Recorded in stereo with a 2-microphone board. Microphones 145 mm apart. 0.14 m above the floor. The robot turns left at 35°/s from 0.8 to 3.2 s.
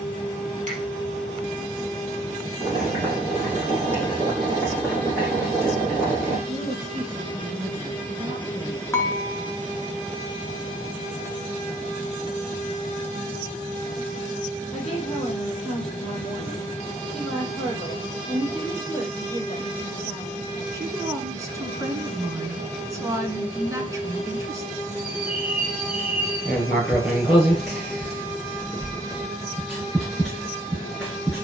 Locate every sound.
0.7 s a finger snap: 55° right (ahead or behind), 4 m
2.6 s boiling: 35° right (ahead or behind), 6 m; by 6.4 s 15° right (ahead or behind), 6 m
6.5 s a woman speaking: 40° right (ahead or behind), 2 m
8.9 s dishes clattering: 20° left (ahead or behind), 1.1 m
14.7 s a woman speaking: 5° right (ahead or behind), 5.5 m
20.7 s a woman speaking: 20° right (ahead or behind), 1.6 m
25.0 s a bird: 10° right (ahead or behind), 3.5 m
26.4 s writing: centre (ahead or behind), 6 m